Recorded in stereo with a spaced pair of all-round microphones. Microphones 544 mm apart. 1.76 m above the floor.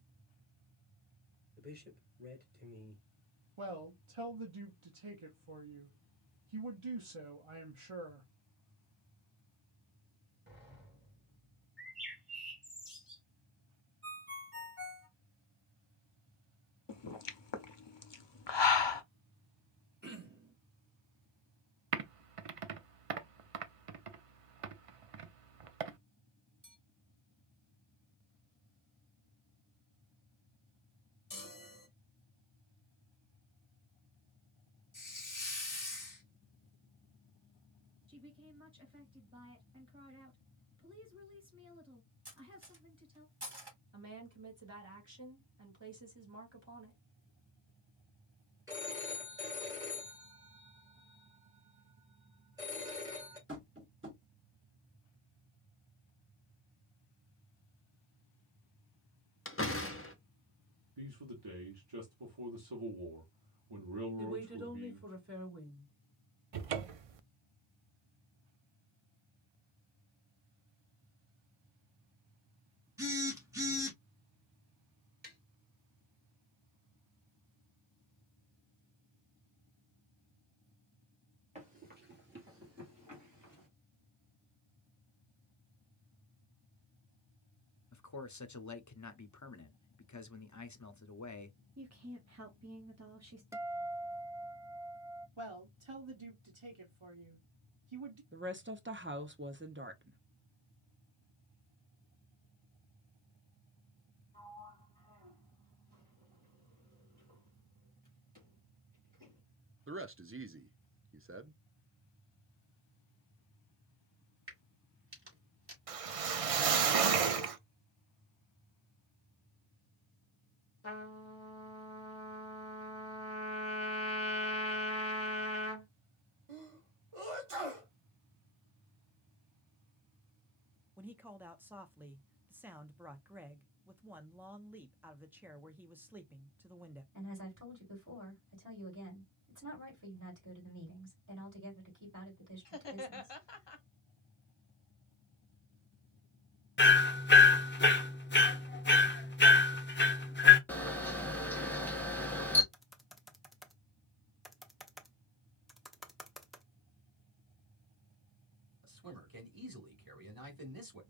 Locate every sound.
1.6 s a man speaking: 15° right (ahead or behind), 2.0 m
3.6 s a man speaking: 60° right (ahead or behind), 0.8 m
10.5 s a sliding door: 20° right (ahead or behind), 2 m
11.8 s a bird: centre (ahead or behind), 1.7 m
14.0 s a ringtone: 25° right (ahead or behind), 3 m
16.9 s a pop: 55° left (ahead or behind), 0.6 m
20.0 s throat clearing: 20° right (ahead or behind), 1.5 m
21.9 s typing on a keyboard: 75° right (ahead or behind), 0.6 m
26.6 s a bell: 35° right (ahead or behind), 3 m
31.3 s a chime: 40° left (ahead or behind), 1.0 m
34.9 s a hiss: 35° left (ahead or behind), 1.5 m
38.1 s a woman speaking: 10° right (ahead or behind), 2.5 m
42.2 s cutlery clinking: 45° right (ahead or behind), 1.3 m
43.9 s a woman speaking: 50° right (ahead or behind), 2.5 m
48.7 s a phone ringing: 5° right (ahead or behind), 2.5 m
53.5 s tapping: 20° right (ahead or behind), 1.5 m
59.5 s a door slam: 25° left (ahead or behind), 0.8 m
61.0 s a man speaking: 45° right (ahead or behind), 1.3 m
64.2 s a woman speaking: 30° right (ahead or behind), 2 m
66.5 s a cupboard door: 80° right, 0.6 m
73.0 s a phone buzzing: 5° right (ahead or behind), 1.4 m
75.2 s tapping: 15° right (ahead or behind), 1.4 m
81.5 s running footsteps: 10° right (ahead or behind), 2 m; by 83.7 s 35° right (ahead or behind), 2 m
87.9 s a man speaking: 35° left (ahead or behind), 0.7 m
91.8 s a woman speaking: 30° right (ahead or behind), 0.7 m
93.5 s a guitar: 5° right (ahead or behind), 0.5 m
95.4 s a man speaking: 55° right (ahead or behind), 1.0 m
98.3 s a woman speaking: 20° right (ahead or behind), 0.8 m
104.3 s a sliding door: 15° right (ahead or behind), 2.5 m
109.9 s a man speaking: 25° right (ahead or behind), 0.5 m
114.5 s a crack: 45° right (ahead or behind), 3 m
115.9 s a whoosh: 80° right, 0.6 m
120.8 s a trumpet: 25° left (ahead or behind), 1.1 m
126.5 s a sneeze: 70° right (ahead or behind), 1.0 m
131.0 s a man speaking: 5° right (ahead or behind), 0.8 m
137.1 s a woman speaking: 35° right (ahead or behind), 3 m
142.7 s laughter: 50° left (ahead or behind), 0.9 m
146.8 s hammering: 20° left (ahead or behind), 0.6 m
150.7 s a camera shutter: 5° left (ahead or behind), 0.9 m
152.7 s typing on a keyboard: centre (ahead or behind), 0.6 m
158.8 s a man speaking: 40° right (ahead or behind), 2.0 m